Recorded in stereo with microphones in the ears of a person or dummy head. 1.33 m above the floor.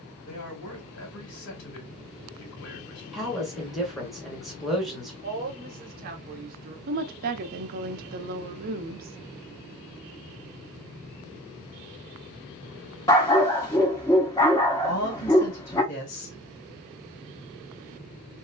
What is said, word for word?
They are worth every cent of it," declared Mister Palace indifference and explosions. All Missus Townley's So much better than going to the lower rooms. All consented to this.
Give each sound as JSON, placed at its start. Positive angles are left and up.
{"t": 0.2, "sound": "a man speaking", "side_deg": 60, "distance_m": 2.0}
{"t": 3.1, "sound": "a man speaking", "side_deg": 0, "distance_m": 1.4}
{"t": 5.2, "sound": "a woman speaking", "side_deg": -45, "distance_m": 1.0}
{"t": 6.9, "sound": "a woman speaking", "side_deg": -50, "distance_m": 0.6}
{"t": 13.1, "sound": "a dog barking", "side_deg": 20, "distance_m": 0.8}
{"t": 14.8, "sound": "a woman speaking", "side_deg": 50, "distance_m": 1.2}